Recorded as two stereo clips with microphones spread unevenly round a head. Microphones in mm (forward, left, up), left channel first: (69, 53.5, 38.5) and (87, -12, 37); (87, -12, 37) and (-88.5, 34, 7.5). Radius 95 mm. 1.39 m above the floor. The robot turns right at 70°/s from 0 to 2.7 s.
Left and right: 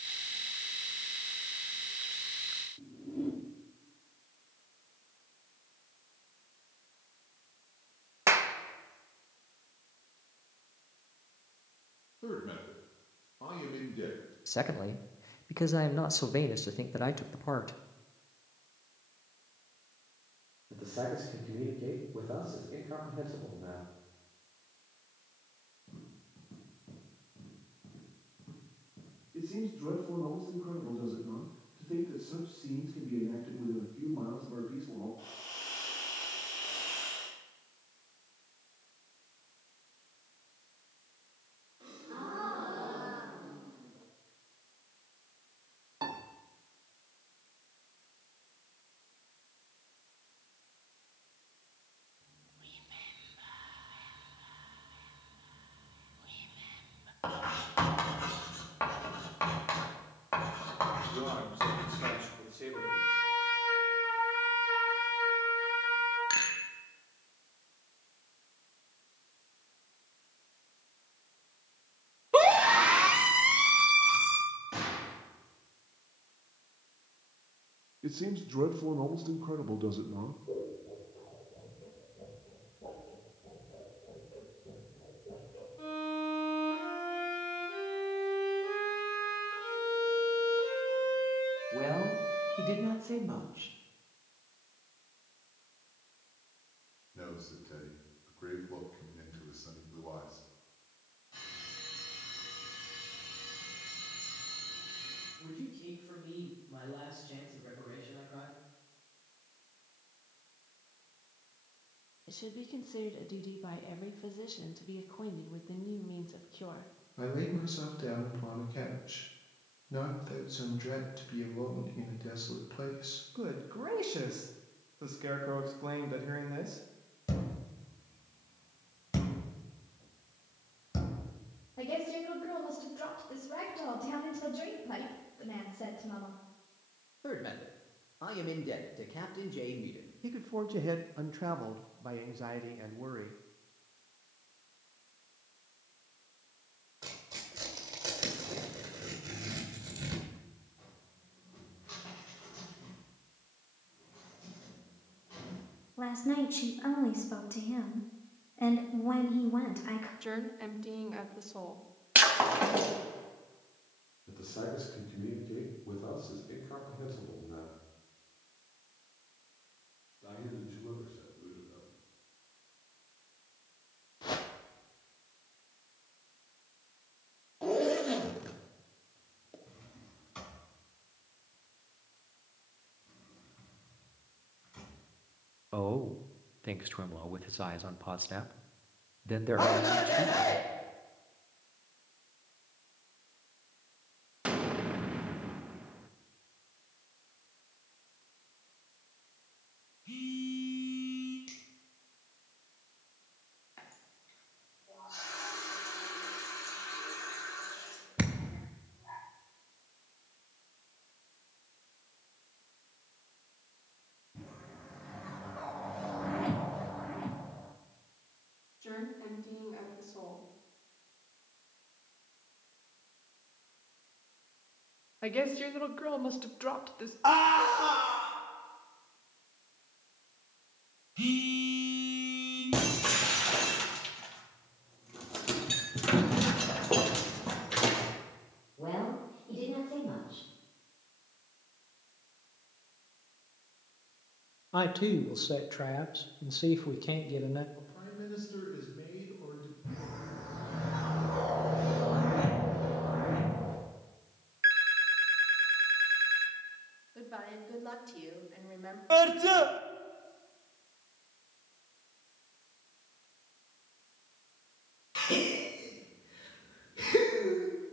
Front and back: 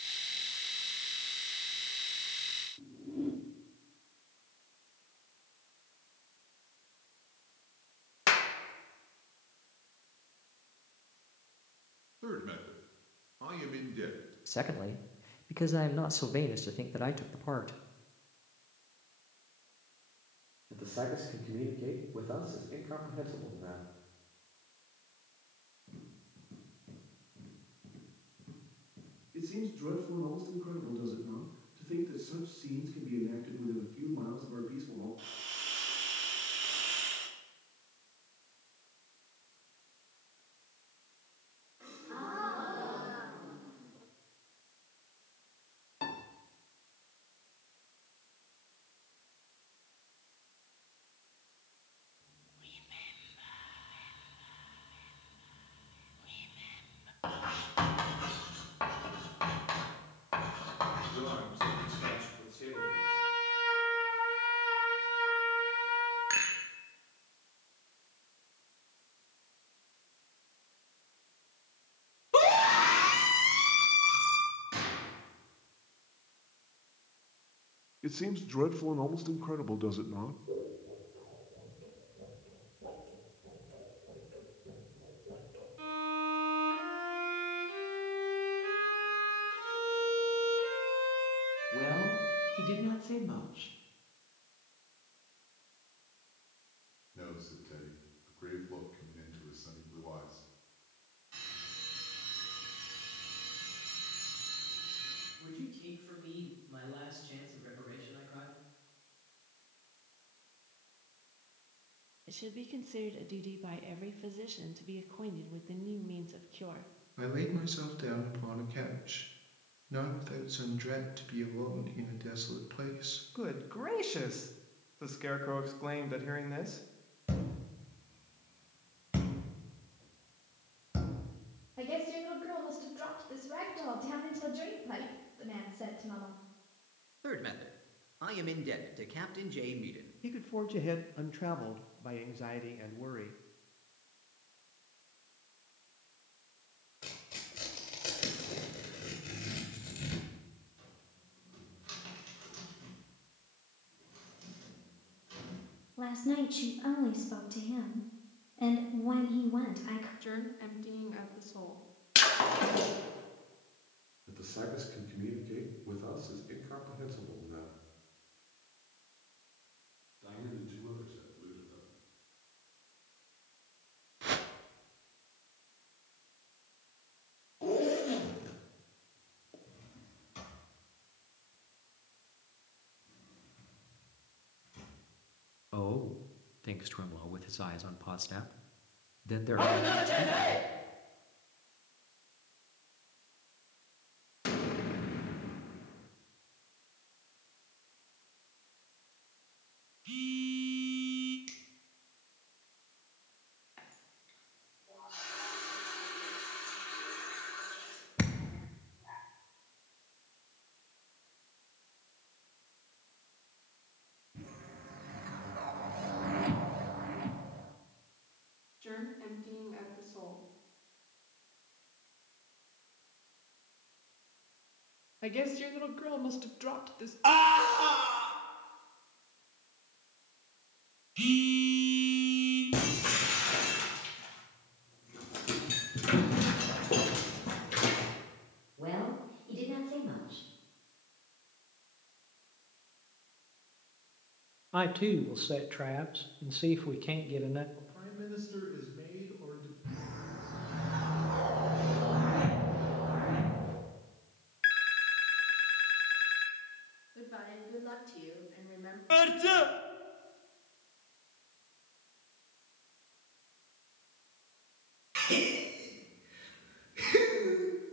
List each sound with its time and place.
2.8 s a whoosh: 55° left, 1.0 m
8.3 s a clap: 25° right, 1.2 m
12.2 s a man speaking: 135° left, 1.3 m
14.5 s a man speaking: 60° left, 0.7 m
20.7 s a man speaking: 135° right, 2 m
25.9 s tapping: 125° left, 3.5 m
29.3 s a man speaking: 155° right, 3 m
35.2 s a hiss: 155° left, 1.2 m
41.8 s a gasp: 115° right, 1.6 m
46.0 s a piano: 60° right, 1.4 m
52.2 s whispering: 75° right, 0.8 m
57.2 s writing: 55° left, 3.5 m
61.1 s a man speaking: 15° right, 4 m
62.7 s a trumpet: 60° left, 2.5 m
66.3 s a rattle: 90° left, 1.1 m
72.3 s a scream: 5° right, 2.5 m
74.7 s a gunshot: 160° right, 3 m
78.0 s a man speaking: 100° right, 0.6 m
80.5 s scissors: 150° left, 2.5 m
85.8 s a violin: 165° left, 3 m
91.7 s a woman speaking: 25° right, 1.9 m
97.1 s a man speaking: 60° left, 5 m
101.3 s a bell: 165° left, 5 m
105.4 s a man speaking: 165° left, 5.5 m
112.3 s a woman speaking: 120° left, 0.8 m
117.2 s a man speaking: 150° left, 1.7 m
123.3 s a man speaking: 105° right, 1.4 m
127.3 s a thud: 80° left, 2.5 m
131.8 s a woman speaking: 85° left, 2.5 m
137.2 s a man speaking: 150° left, 1.0 m
140.2 s a man speaking: 60° right, 0.5 m
147.0 s tearing paper: 55° right, 2 m
150.8 s a cupboard door: straight behind, 4.5 m
156.0 s a woman speaking: 50° left, 1.8 m
160.2 s a woman speaking: 10° left, 1.4 m
162.2 s breaking glass: 5° right, 4 m
164.3 s a man speaking: 125° left, 3 m
170.2 s a man speaking: 150° left, 6.5 m
174.2 s a whoosh: 140° left, 0.7 m
177.6 s a zipper: 30° left, 1.5 m
179.7 s a drawer: 30° left, 3.5 m
185.7 s a man speaking: 5° right, 0.8 m
189.6 s a shout: 65° left, 1.7 m
194.4 s an explosion: 5° right, 0.8 m
200.1 s a phone buzzing: 165° left, 0.9 m
201.5 s a finger snap: 140° left, 2.0 m
203.8 s a running tap: 65° left, 3 m
208.2 s a thud: 45° right, 0.8 m
214.3 s a whoosh: 175° right, 0.9 m
218.8 s a woman speaking: 70° left, 4.5 m
225.2 s a woman speaking: 35° left, 1.3 m
227.2 s a scream: 135° right, 2 m
231.2 s a phone buzzing: 140° right, 1.6 m
232.7 s breaking glass: 25° left, 3.5 m
238.8 s a woman speaking: 150° left, 5.5 m
244.7 s a man speaking: 80° left, 1.0 m
247.8 s a man speaking: 90° left, 4 m
249.8 s a whoosh: 160° left, 6.5 m
254.6 s a phone ringing: 35° right, 1.2 m
257.1 s a woman speaking: 10° left, 3 m
259.1 s a scream: 45° right, 0.7 m
265.1 s a gasp: 125° left, 2.5 m